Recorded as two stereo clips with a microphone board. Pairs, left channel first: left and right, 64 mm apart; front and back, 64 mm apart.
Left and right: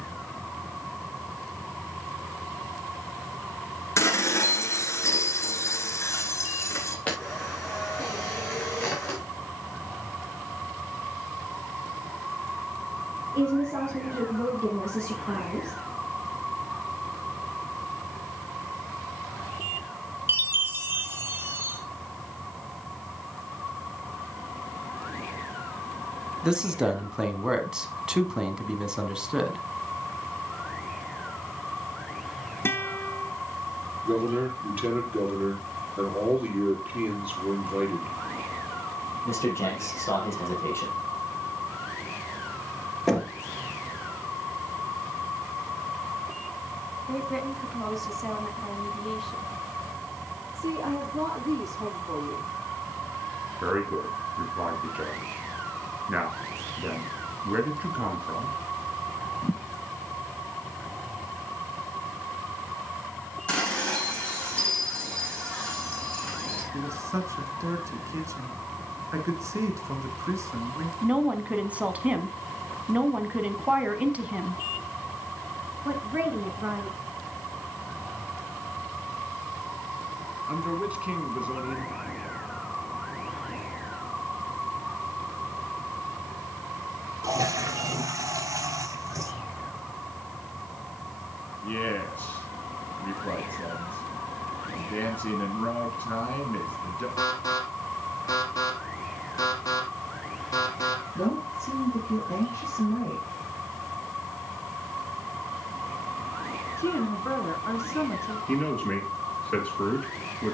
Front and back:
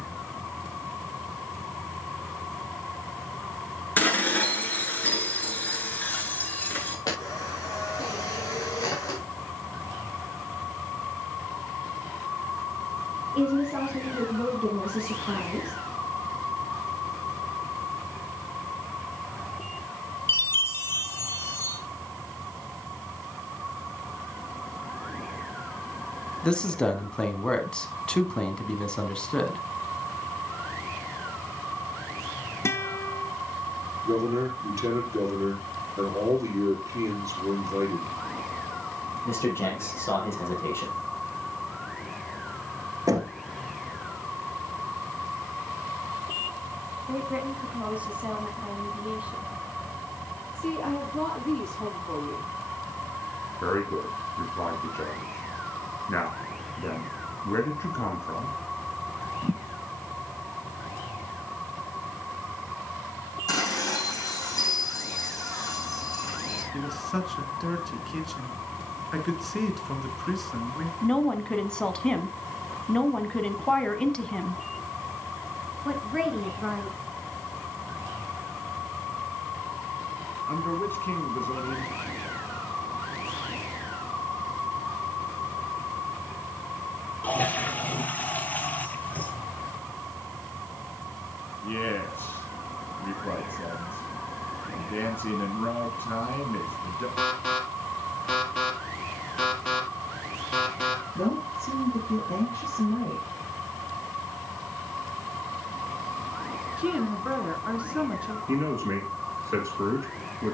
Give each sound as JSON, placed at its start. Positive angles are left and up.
{"t": 4.0, "sound": "dishes clattering", "azimuth_deg": 60, "distance_m": 1.9}
{"t": 7.1, "sound": "a camera shutter", "azimuth_deg": 20, "distance_m": 4.0}
{"t": 13.3, "sound": "a woman speaking", "azimuth_deg": -110, "distance_m": 2.0}
{"t": 20.3, "sound": "a chime", "azimuth_deg": -45, "distance_m": 1.9}
{"t": 26.4, "sound": "a man speaking", "azimuth_deg": -35, "distance_m": 1.1}
{"t": 32.6, "sound": "a guitar", "azimuth_deg": 45, "distance_m": 0.7}
{"t": 34.0, "sound": "a man speaking", "azimuth_deg": -145, "distance_m": 3.5}
{"t": 39.2, "sound": "a man speaking", "azimuth_deg": 45, "distance_m": 4.5}
{"t": 43.1, "sound": "knocking", "azimuth_deg": 180, "distance_m": 2.0}
{"t": 47.1, "sound": "a woman speaking", "azimuth_deg": 180, "distance_m": 1.6}
{"t": 50.5, "sound": "a woman speaking", "azimuth_deg": -75, "distance_m": 5.5}
{"t": 53.6, "sound": "a man speaking", "azimuth_deg": -30, "distance_m": 1.8}
{"t": 59.4, "sound": "a thud", "azimuth_deg": 125, "distance_m": 0.8}
{"t": 63.5, "sound": "dishes clattering", "azimuth_deg": 20, "distance_m": 6.5}
{"t": 66.7, "sound": "a man speaking", "azimuth_deg": -85, "distance_m": 1.7}
{"t": 71.0, "sound": "a woman speaking", "azimuth_deg": -55, "distance_m": 1.2}
{"t": 75.8, "sound": "a woman speaking", "azimuth_deg": -95, "distance_m": 1.3}
{"t": 80.5, "sound": "a man speaking", "azimuth_deg": -30, "distance_m": 1.3}
{"t": 87.2, "sound": "a toilet flushing", "azimuth_deg": -60, "distance_m": 0.9}
{"t": 91.6, "sound": "a man speaking", "azimuth_deg": 40, "distance_m": 2.5}
{"t": 97.2, "sound": "an alarm", "azimuth_deg": 75, "distance_m": 4.0}
{"t": 101.2, "sound": "a woman speaking", "azimuth_deg": 45, "distance_m": 3.5}
{"t": 106.8, "sound": "a woman speaking", "azimuth_deg": 115, "distance_m": 1.6}
{"t": 108.5, "sound": "a man speaking", "azimuth_deg": 160, "distance_m": 2.0}